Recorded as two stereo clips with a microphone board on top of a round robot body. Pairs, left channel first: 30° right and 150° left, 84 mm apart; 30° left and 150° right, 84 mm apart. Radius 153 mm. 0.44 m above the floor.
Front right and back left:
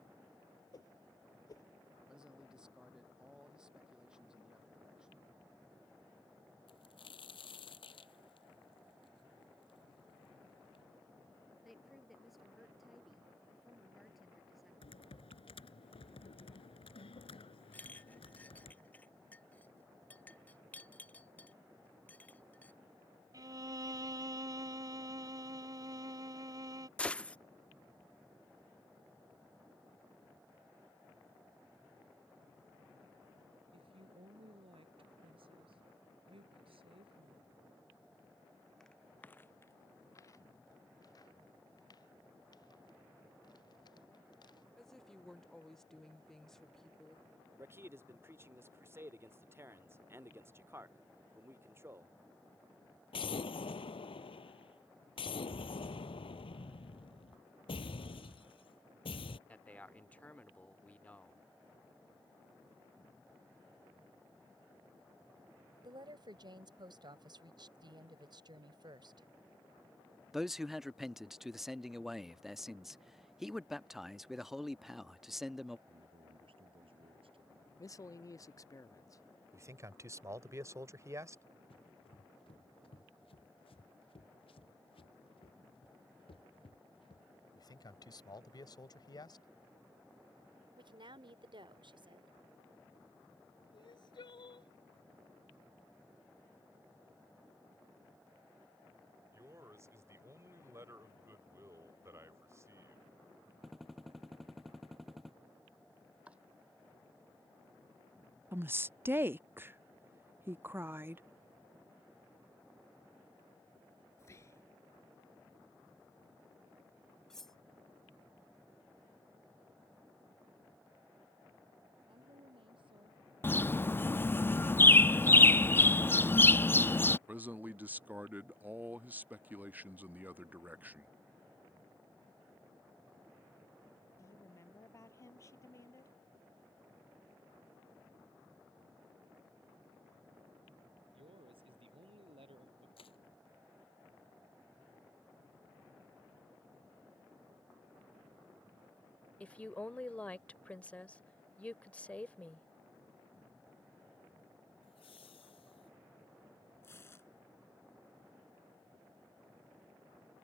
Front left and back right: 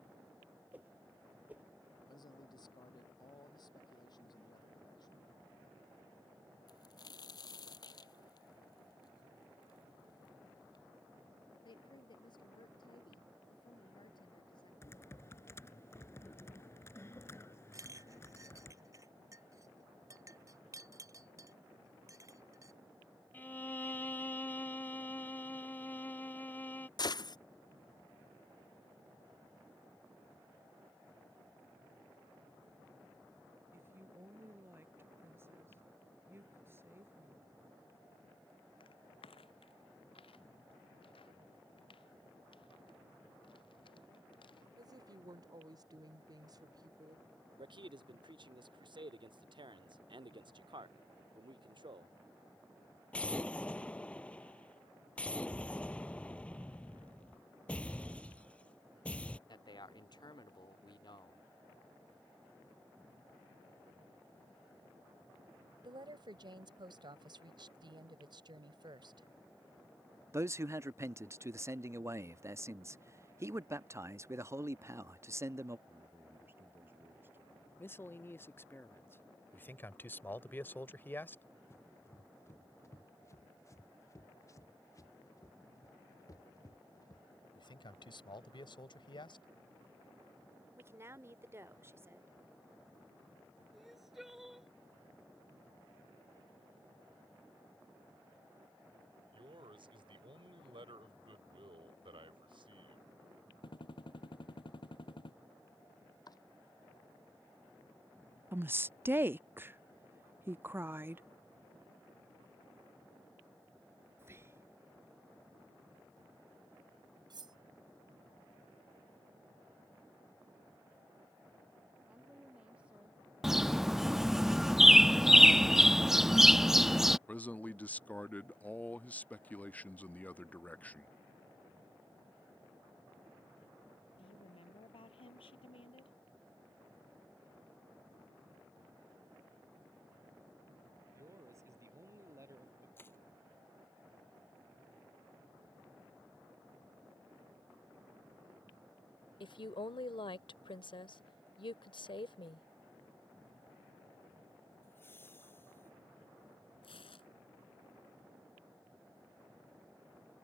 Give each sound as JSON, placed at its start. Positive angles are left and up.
{"t": 0.7, "sound": "a whoosh", "azimuth_deg": -80}
{"t": 2.1, "sound": "a man speaking", "azimuth_deg": 70}
{"t": 6.7, "sound": "a crack", "azimuth_deg": -10}
{"t": 11.6, "sound": "a woman speaking", "azimuth_deg": 60}
{"t": 14.8, "sound": "typing on a keyboard", "azimuth_deg": -30}
{"t": 17.7, "sound": "a clink", "azimuth_deg": -100}
{"t": 23.3, "sound": "a violin", "azimuth_deg": 100}
{"t": 27.0, "sound": "a gunshot", "azimuth_deg": 45}
{"t": 33.7, "sound": "a woman speaking", "azimuth_deg": 145}
{"t": 38.8, "sound": "footsteps", "azimuth_deg": 55}
{"t": 44.8, "sound": "a woman speaking", "azimuth_deg": -115}
{"t": 47.6, "sound": "a man speaking", "azimuth_deg": -150}
{"t": 53.1, "sound": "an explosion", "azimuth_deg": -45}
{"t": 59.5, "sound": "a man speaking", "azimuth_deg": 40}
{"t": 65.8, "sound": "a woman speaking", "azimuth_deg": 180}
{"t": 70.3, "sound": "a man speaking", "azimuth_deg": -125}
{"t": 75.9, "sound": "a man speaking", "azimuth_deg": 145}
{"t": 77.8, "sound": "a man speaking", "azimuth_deg": -20}
{"t": 79.5, "sound": "a man speaking", "azimuth_deg": 95}
{"t": 81.7, "sound": "running footsteps", "azimuth_deg": -30}
{"t": 87.5, "sound": "a man speaking", "azimuth_deg": 5}
{"t": 90.8, "sound": "a woman speaking", "azimuth_deg": 155}
{"t": 93.7, "sound": "crying", "azimuth_deg": -65}
{"t": 99.3, "sound": "a man speaking", "azimuth_deg": -155}
{"t": 103.6, "sound": "a gunshot", "azimuth_deg": 60}
{"t": 106.3, "sound": "chopping", "azimuth_deg": 75}
{"t": 108.5, "sound": "a woman speaking", "azimuth_deg": 180}
{"t": 114.2, "sound": "whispering", "azimuth_deg": -90}
{"t": 117.3, "sound": "cutlery clinking", "azimuth_deg": -115}
{"t": 122.1, "sound": "a woman speaking", "azimuth_deg": 135}
{"t": 123.4, "sound": "a bird", "azimuth_deg": -70}
{"t": 127.3, "sound": "a man speaking", "azimuth_deg": 90}
{"t": 134.2, "sound": "a woman speaking", "azimuth_deg": 25}
{"t": 141.1, "sound": "a man speaking", "azimuth_deg": 155}
{"t": 143.0, "sound": "crushing", "azimuth_deg": -35}
{"t": 149.4, "sound": "a woman speaking", "azimuth_deg": 45}
{"t": 154.8, "sound": "laughter", "azimuth_deg": -35}
{"t": 156.8, "sound": "tearing paper", "azimuth_deg": 30}